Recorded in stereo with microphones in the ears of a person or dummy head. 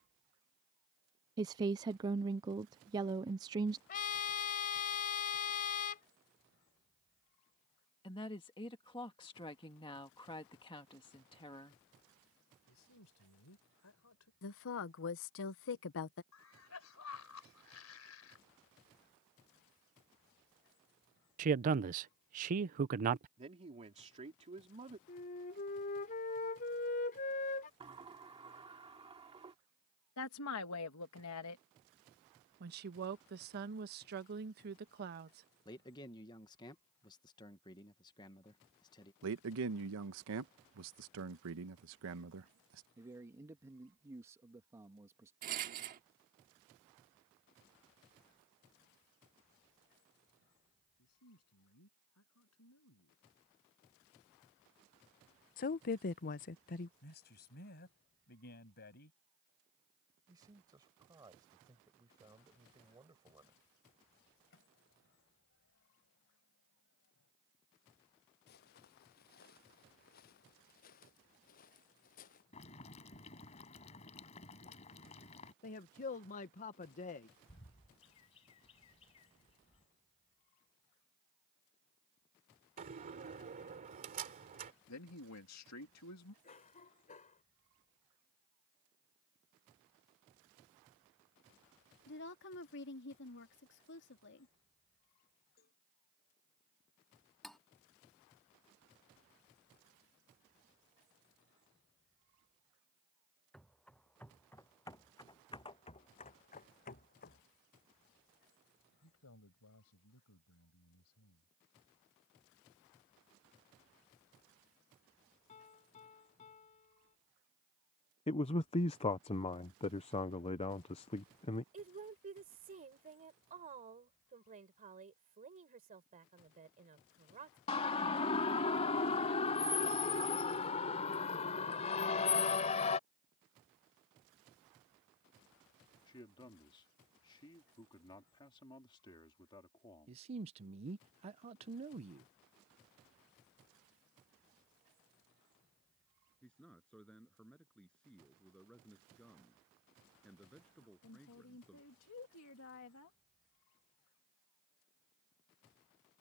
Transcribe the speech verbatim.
His face had grown wrinkled, yellow, and strange. "And that is eight o'clock striking now," cried the Countess in terror. It seems to me I ought to... The fog was still thick about the... She had done this. She who could not... Then he went straight to his mother. That's my way of looking at it. When she woke, the sun was struggling through the clouds. "Late again, you young scamp," was the stern greeting of his grandmother, as Teddy... Late again, you young scamp, was the stern greeting of his grandmother. A very independent use of the thumb was... It seems to me I ought to know you. So vivid was it that he... "Mister Smith," began Betty. He seemed so surprised to think that we found anything wonderful in it. "They have killed my Papa Day." Then he went straight to his... It all come of reading heathen works exclusively. He found a glass of liquor brandy in his hand. It was with these thoughts in mind that Usanga lay down to sleep in the... "It won't be the same thing at all," complained Polly, flinging herself back on the bed in a karate... She had done this. She who could not pass him on the stairs without a qualm. It seems to me I ought to know you. These nuts are then hermetically sealed with a resinous gum, and the vegetable I'm fragrance of... too, dear Diva.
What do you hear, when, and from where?
1.4 s a woman speaking: 25° right (ahead or behind)
3.9 s a trumpet: 45° left (ahead or behind)
8.0 s a woman speaking: 20° left (ahead or behind)
12.7 s a man speaking: 90° left
14.4 s a woman speaking: 65° left (ahead or behind)
16.3 s a cough: 90° left
21.4 s a man speaking: 40° right (ahead or behind)
23.4 s a man speaking: 30° right (ahead or behind)
25.1 s a flute: 45° left (ahead or behind)
27.8 s a sliding door: 25° right (ahead or behind)
30.2 s a woman speaking: 80° left
32.6 s a woman speaking: 55° right (ahead or behind)
35.6 s a man speaking: 25° left (ahead or behind)
39.2 s a man speaking: 70° right (ahead or behind)
43.0 s a man speaking: 15° right (ahead or behind)
45.4 s a rattle: 45° right (ahead or behind)
51.0 s a man speaking: 85° left
55.6 s a woman speaking: 45° left (ahead or behind)
57.0 s a man speaking: 50° left (ahead or behind)
60.3 s a man speaking: 20° right (ahead or behind)
64.5 s a microwave: 60° left (ahead or behind)
68.5 s footsteps: 55° left (ahead or behind); by 72.4 s 45° left (ahead or behind)
72.5 s boiling: 35° left (ahead or behind)
75.6 s a man speaking: 40° left (ahead or behind)
77.5 s a bird: 30° left (ahead or behind)
82.8 s a door slam: 40° right (ahead or behind)
84.9 s a man speaking: 85° left
86.4 s a cough: 35° left (ahead or behind)
92.1 s a woman speaking: 65° left (ahead or behind)
95.6 s a cowbell: 45° left (ahead or behind)
97.4 s cutlery clinking: centre (ahead or behind)
103.5 s running footsteps: centre (ahead or behind); by 107.4 s 50° left (ahead or behind)
109.0 s a man speaking: 80° left
115.5 s a piano: 40° left (ahead or behind)
118.3 s a man speaking: 25° left (ahead or behind)
121.7 s a woman speaking: 35° right (ahead or behind)
127.7 s a siren: 35° left (ahead or behind)
136.1 s a man speaking: 25° left (ahead or behind)
140.1 s a man speaking: 35° right (ahead or behind)
146.4 s a man speaking: 5° left (ahead or behind)
150.8 s a woman speaking: 70° left (ahead or behind)